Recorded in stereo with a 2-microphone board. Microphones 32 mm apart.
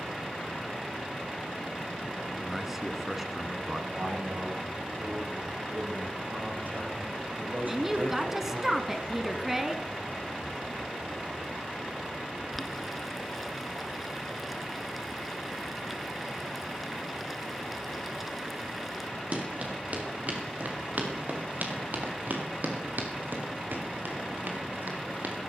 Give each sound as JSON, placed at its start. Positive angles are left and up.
{"t": 2.4, "sound": "a man speaking", "side_deg": -10, "distance_m": 1.2}
{"t": 3.9, "sound": "a man speaking", "side_deg": -75, "distance_m": 6.5}
{"t": 7.7, "sound": "a woman speaking", "side_deg": -10, "distance_m": 1.0}
{"t": 12.5, "sound": "boiling", "side_deg": -5, "distance_m": 0.6}
{"t": 19.3, "sound": "running footsteps", "side_deg": -50, "distance_m": 4.0}